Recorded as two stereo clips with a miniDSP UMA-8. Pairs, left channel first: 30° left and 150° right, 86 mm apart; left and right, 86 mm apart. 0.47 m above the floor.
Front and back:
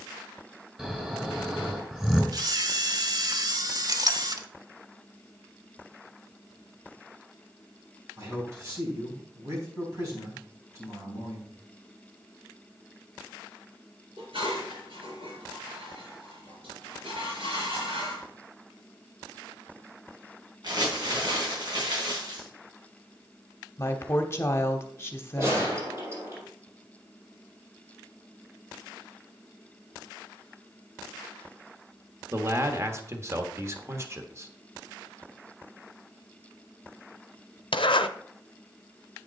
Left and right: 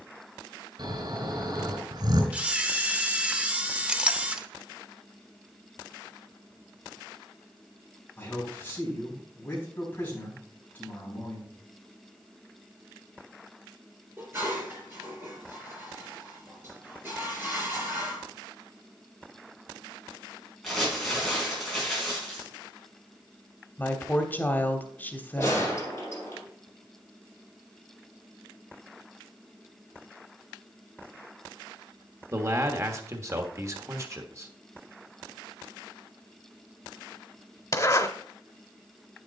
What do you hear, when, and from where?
0.8 s snoring: 70° right, 3 m
2.3 s a camera shutter: 160° right, 0.8 m
3.9 s a clink: 165° right, 0.7 m
8.2 s a man speaking: 160° left, 4 m
14.2 s dishes clattering: 155° right, 5 m
20.6 s crumpling: straight behind, 4.5 m
23.8 s a woman speaking: 45° left, 1.1 m
25.4 s a gunshot: 155° left, 5 m
32.3 s a man speaking: 120° right, 1.1 m
37.7 s a zipper: 40° left, 0.6 m